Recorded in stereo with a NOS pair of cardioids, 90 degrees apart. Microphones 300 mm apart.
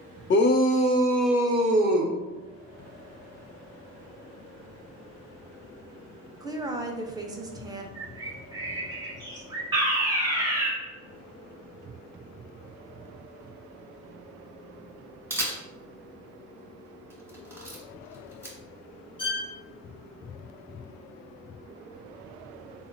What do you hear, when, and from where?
0.3 s a shout: 40° left, 0.8 m; by 2.1 s 45° right, 0.7 m
6.4 s a woman speaking: 15° right, 0.5 m
7.9 s a bird: 15° right, 1.1 m
9.7 s a fire alarm: 15° right, 1.1 m
15.3 s a camera shutter: 10° right, 1.6 m
19.2 s a violin: 15° left, 0.9 m